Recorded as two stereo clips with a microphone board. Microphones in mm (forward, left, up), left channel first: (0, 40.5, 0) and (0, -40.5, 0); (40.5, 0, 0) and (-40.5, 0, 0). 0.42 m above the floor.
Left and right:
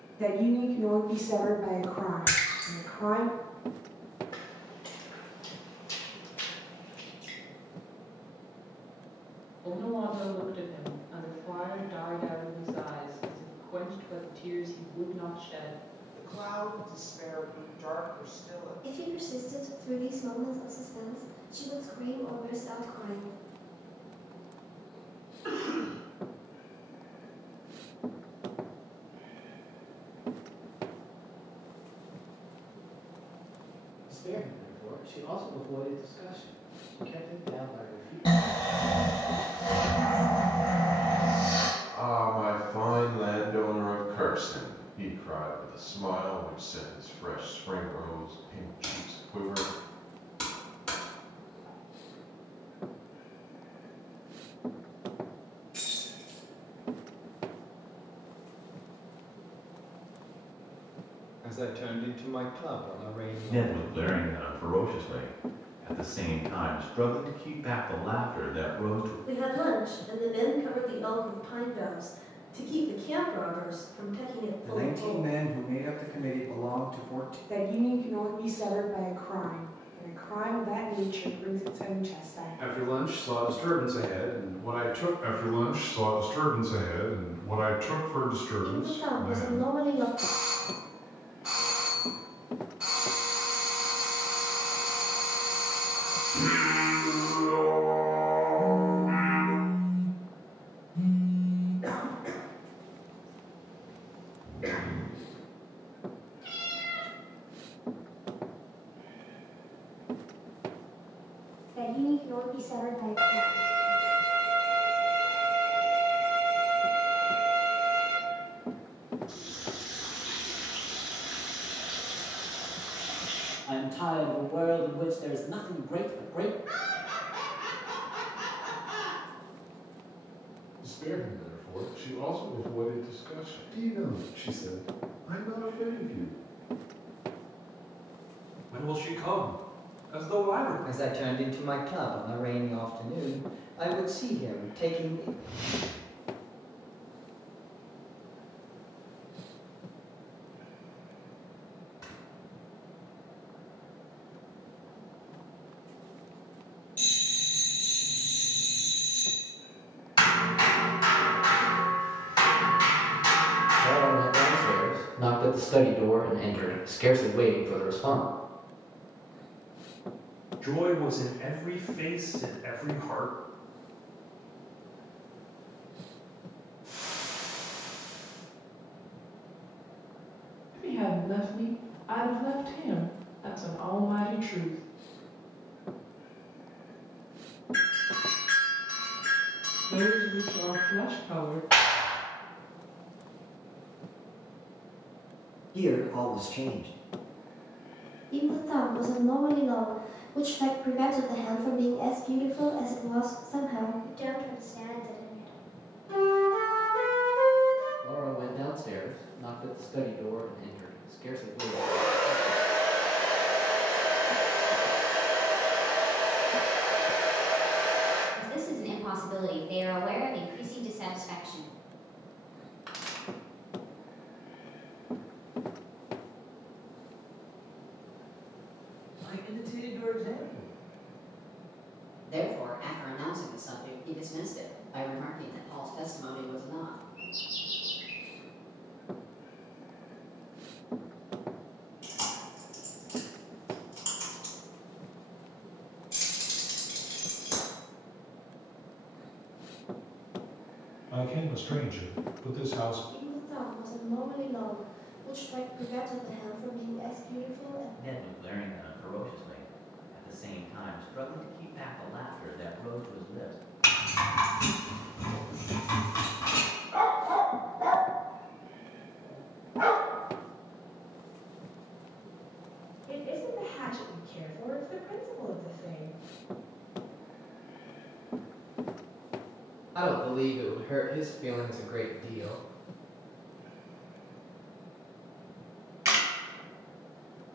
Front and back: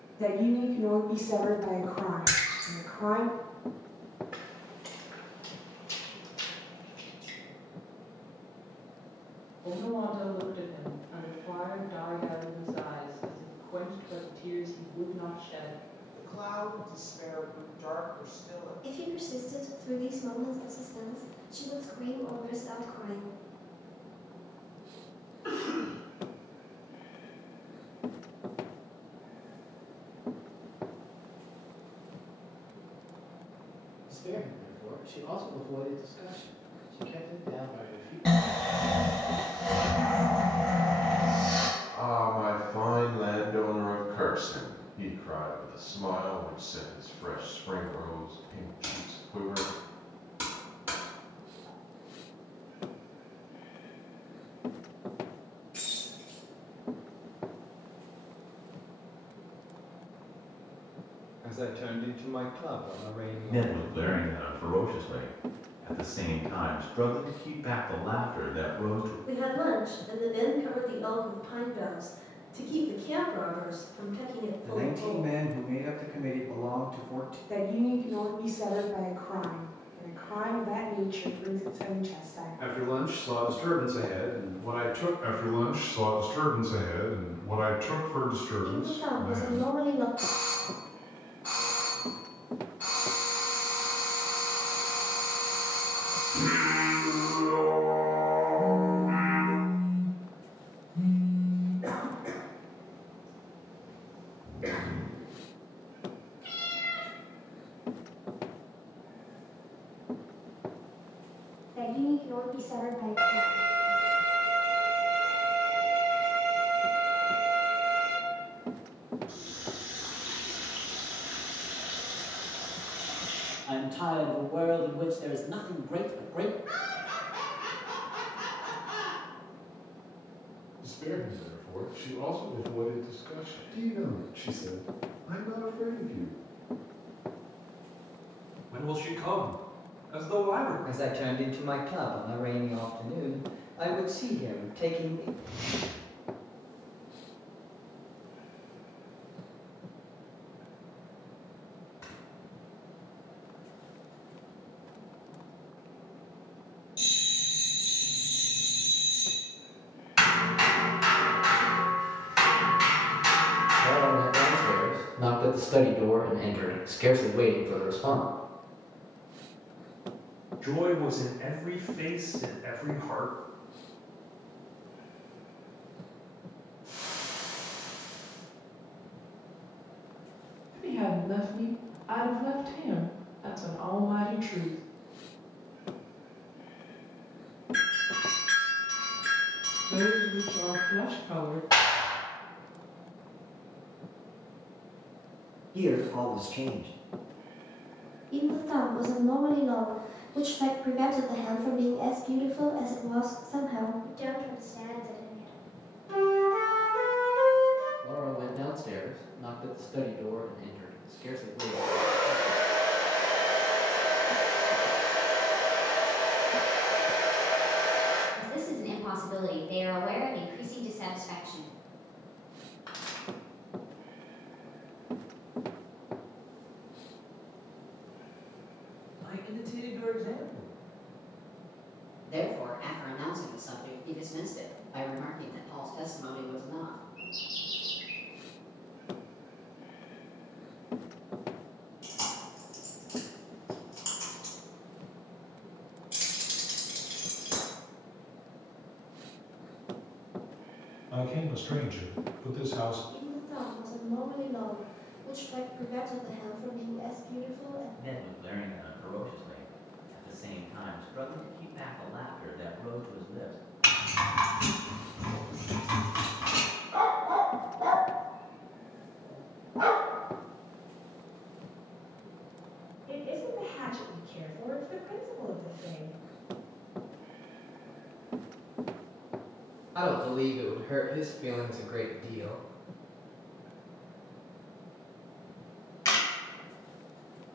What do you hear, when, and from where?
0.2 s a woman speaking: 10° right, 1.5 m; by 3.3 s 85° left, 1.3 m
2.3 s a splash: 150° left, 0.8 m
4.3 s footsteps: 105° left, 1.0 m; by 7.1 s 10° left, 1.0 m
7.2 s dripping: 15° right, 0.9 m
9.6 s a woman speaking: straight ahead, 0.9 m
16.1 s a woman speaking: 10° left, 1.3 m
18.8 s a woman speaking: 75° right, 0.9 m
25.4 s a cough: 40° left, 1.9 m
34.1 s a man speaking: 20° right, 1.3 m
38.2 s snoring: 85° left, 0.8 m
41.9 s a man speaking: 5° right, 1.3 m
48.8 s typing on a keyboard: 155° left, 0.8 m
55.7 s keys jangling: 30° left, 0.7 m
61.4 s a man speaking: 175° left, 0.8 m
63.5 s a man speaking: 20° right, 1.0 m
69.2 s a woman speaking: 25° left, 1.1 m
74.6 s a man speaking: 120° left, 1.2 m
77.5 s a woman speaking: 60° right, 1.4 m
82.6 s a man speaking: 15° right, 1.8 m
85.2 s a man speaking: 50° left, 1.9 m
88.6 s a woman speaking: 15° right, 1.2 m
90.2 s a doorbell: 25° right, 1.3 m
96.3 s singing: 160° left, 0.6 m
98.6 s a phone buzzing: 35° left, 0.8 m
101.8 s a cough: 155° right, 0.8 m
106.4 s a cat meowing: 55° left, 1.2 m
111.8 s a woman speaking: 50° left, 1.3 m
113.2 s a violin: 55° left, 1.3 m
119.3 s a running tap: 160° right, 0.5 m
123.7 s a man speaking: 110° left, 1.0 m
126.7 s laughter: 45° left, 1.2 m
130.8 s a man speaking: 40° left, 1.7 m
133.7 s a man speaking: 45° left, 1.5 m
138.7 s a man speaking: 105° right, 1.0 m
140.8 s a man speaking: 165° left, 0.8 m
145.4 s a whoosh: 80° right, 0.9 m
152.0 s snoring: 50° left, 1.6 m
157.0 s a bell: 20° left, 1.1 m
160.2 s hammering: 95° left, 1.2 m
163.8 s a man speaking: 150° left, 1.0 m
170.6 s a man speaking: 140° left, 1.5 m
176.8 s frying: straight ahead, 1.2 m
180.7 s a woman speaking: 105° left, 1.4 m
187.7 s a doorbell: 130° left, 2.0 m
189.9 s a woman speaking: 85° left, 1.1 m
191.7 s a clap: 20° left, 1.1 m
195.7 s a man speaking: 125° left, 0.9 m
198.3 s a woman speaking: 110° left, 1.0 m
204.0 s a woman speaking: 25° left, 1.2 m
206.1 s a flute: 85° left, 1.2 m
208.0 s a man speaking: 85° left, 1.1 m
211.6 s a hair dryer: 40° left, 1.3 m
218.4 s a woman speaking: 25° right, 0.8 m
222.9 s a pop: 5° right, 0.9 m
229.2 s a man speaking: 55° left, 1.8 m
232.3 s a woman speaking: 35° left, 1.5 m
237.2 s a bird: 90° right, 1.0 m
242.0 s chewing: 40° left, 1.3 m
246.1 s keys jangling: 120° left, 0.8 m
251.1 s a man speaking: 80° left, 1.5 m
253.1 s a woman speaking: 30° left, 1.1 m
258.0 s a man speaking: 150° left, 0.9 m
263.8 s a rattle: 125° left, 1.4 m
266.9 s a dog barking: 155° right, 0.6 m
273.1 s a woman speaking: 145° left, 1.2 m
279.9 s a man speaking: 140° right, 0.9 m
286.1 s a camera shutter: 45° right, 0.6 m